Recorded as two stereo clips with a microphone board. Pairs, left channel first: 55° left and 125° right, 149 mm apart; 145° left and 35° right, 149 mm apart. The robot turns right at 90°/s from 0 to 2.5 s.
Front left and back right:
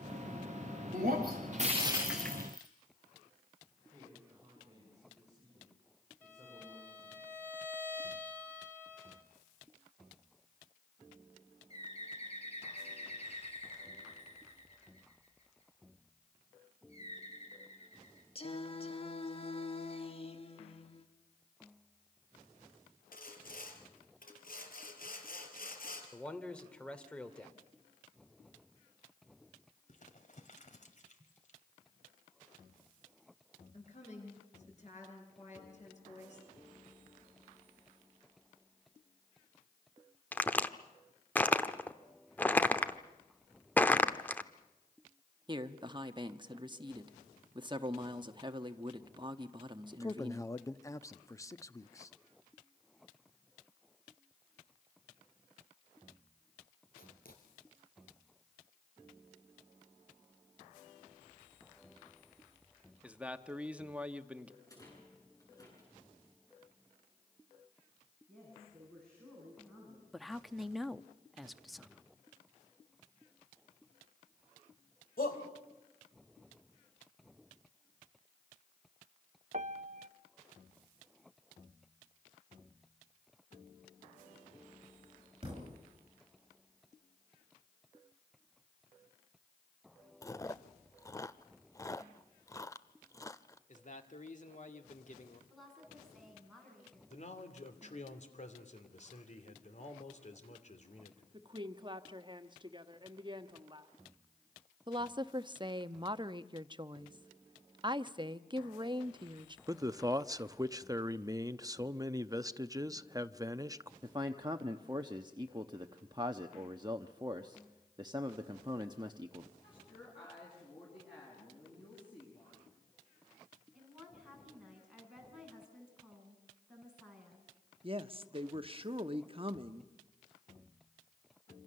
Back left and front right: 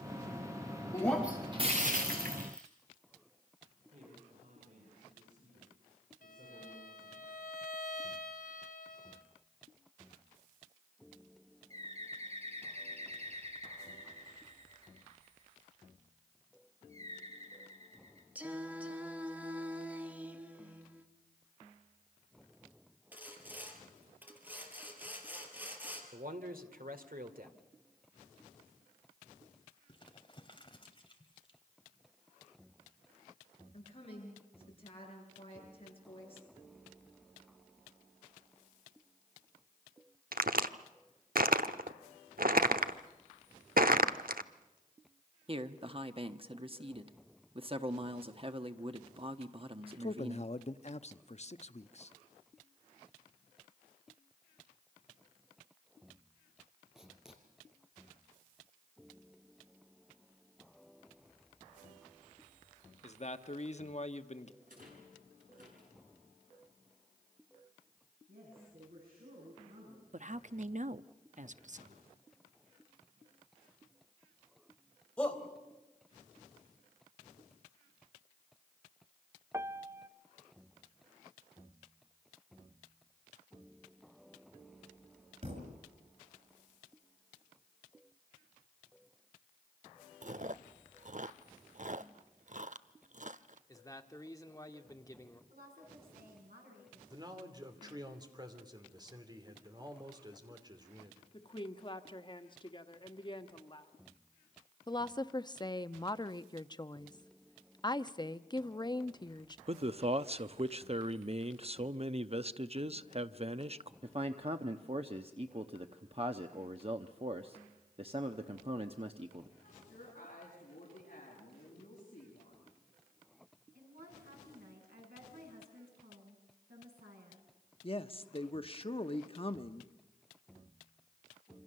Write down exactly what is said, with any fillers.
Whoops. The wonders of terrestrial depth. I'm coming, said Tad in a quiet, tense voice. Here, the high banks had receded, with several miles of heavily wooded, boggy bottoms intervening. Torpenhow had been absent for six weeks. Is that the reason why you've been... Yes, they were surely coming. But how can they know? Asked someone. Look! Is that the reason why you've been giving... The knowledge of Trion's presence in the vicinity had been almost as much as Rena. The queen clapped her hands together and began to laugh. Philosophers say, moderate your joys. I say, give rein to your joys. But the thoughts of which there remained so many vestiges have vanished. To find competent forces equal to the composite or resultant force, the sum of the components must equal. Cast your eyes toward the avenue and you'll see one. In one happy night, I read my husband's poem, The Messiah. Yes, they were surely coming.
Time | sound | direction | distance
0.9 | breaking glass | 145° right | 4.5 m
3.9 | a man speaking | 60° right | 9.5 m
6.2 | a violin | 130° left | 3 m
11.7 | a bird | 10° left | 3 m
18.4 | singing | 40° left | 1.3 m
23.1 | sawing | 45° left | 3.5 m
26.1 | a man speaking | 25° right | 2 m
29.9 | crumpling | 90° left | 1.9 m
33.7 | a woman speaking | 95° left | 9 m
40.3 | a crack | 20° right | 0.8 m
45.5 | a man speaking | 75° right | 1.2 m
50.0 | a man speaking | 120° left | 0.7 m
57.0 | writing | 50° left | 3.5 m
63.0 | a man speaking | 155° left | 1.2 m
64.6 | a rattle | 10° right | 8 m
68.3 | a woman speaking | 30° right | 8.5 m
70.1 | a man speaking | 35° right | 0.7 m
75.2 | a shout | 65° left | 3.5 m
79.5 | a piano | 105° right | 0.6 m
85.4 | a thud | 75° right | 4.5 m
90.2 | chewing | 10° right | 0.7 m
93.7 | a man speaking | 80° left | 1.7 m
95.5 | a woman speaking | 35° right | 7 m
97.1 | a man speaking | 25° left | 2.5 m
101.3 | a woman speaking | 170° right | 1.4 m
104.9 | a woman speaking | 165° right | 0.7 m
109.7 | a man speaking | 65° right | 0.7 m
114.0 | a man speaking | 70° right | 0.8 m
119.6 | a woman speaking | 110° left | 6.5 m
123.8 | a woman speaking | 40° right | 7 m
127.8 | a woman speaking | 170° right | 0.9 m